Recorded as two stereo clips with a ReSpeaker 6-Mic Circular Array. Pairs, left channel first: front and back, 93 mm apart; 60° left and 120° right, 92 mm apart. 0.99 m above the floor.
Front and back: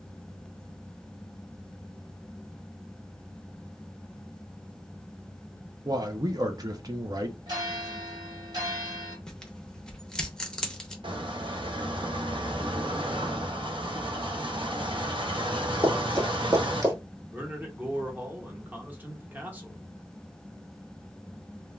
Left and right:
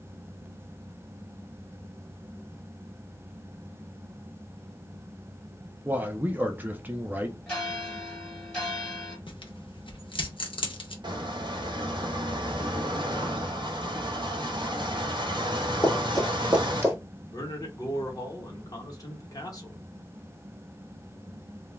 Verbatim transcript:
Why, we are drifting right. Bernadette Gore Hall and Coniston Castle.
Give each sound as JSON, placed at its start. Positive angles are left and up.
{"t": 5.8, "sound": "a man speaking", "azimuth_deg": 180, "distance_m": 0.5}
{"t": 7.5, "sound": "a bell", "azimuth_deg": 140, "distance_m": 1.5}
{"t": 9.3, "sound": "tearing paper", "azimuth_deg": 80, "distance_m": 0.6}
{"t": 11.0, "sound": "a squeak", "azimuth_deg": -155, "distance_m": 0.7}
{"t": 15.8, "sound": "running footsteps", "azimuth_deg": 130, "distance_m": 1.3}
{"t": 17.2, "sound": "a man speaking", "azimuth_deg": 110, "distance_m": 0.9}